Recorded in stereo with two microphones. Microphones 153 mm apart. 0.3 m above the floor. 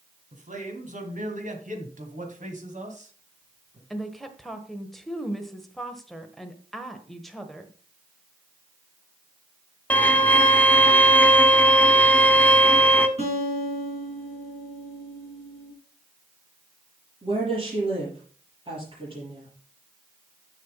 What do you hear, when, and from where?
0.3 s a man speaking: 55° right (ahead or behind), 2.5 m; by 3.8 s 45° right (ahead or behind), 2 m
3.9 s a woman speaking: centre (ahead or behind), 1.2 m
9.9 s a violin: 10° left (ahead or behind), 0.7 m
13.2 s a guitar: 45° right (ahead or behind), 5 m
17.2 s a woman speaking: 35° right (ahead or behind), 5.5 m